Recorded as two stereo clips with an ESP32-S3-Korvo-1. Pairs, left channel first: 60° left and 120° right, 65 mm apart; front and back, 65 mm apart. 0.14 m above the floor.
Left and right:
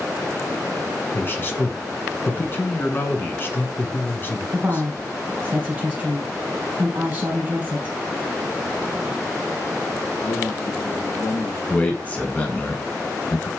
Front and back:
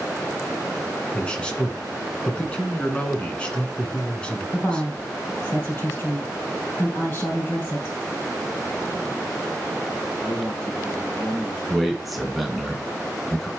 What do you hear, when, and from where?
1.1 s a man speaking: 60° left, 1.5 m
4.5 s a woman speaking: 55° right, 3.5 m
10.2 s a man speaking: 75° left, 4 m
11.7 s a man speaking: 90° left, 1.1 m